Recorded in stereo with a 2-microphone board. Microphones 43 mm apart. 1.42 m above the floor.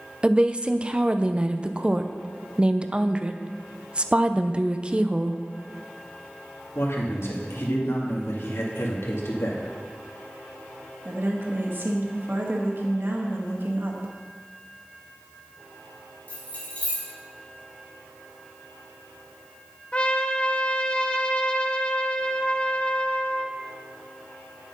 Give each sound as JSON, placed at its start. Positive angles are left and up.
{"t": 0.2, "sound": "a woman speaking", "side_deg": -25, "distance_m": 0.6}
{"t": 6.8, "sound": "a man speaking", "side_deg": 85, "distance_m": 2.0}
{"t": 11.1, "sound": "a woman speaking", "side_deg": -55, "distance_m": 1.8}
{"t": 16.3, "sound": "keys jangling", "side_deg": 35, "distance_m": 5.0}
{"t": 19.9, "sound": "a trumpet", "side_deg": 25, "distance_m": 0.8}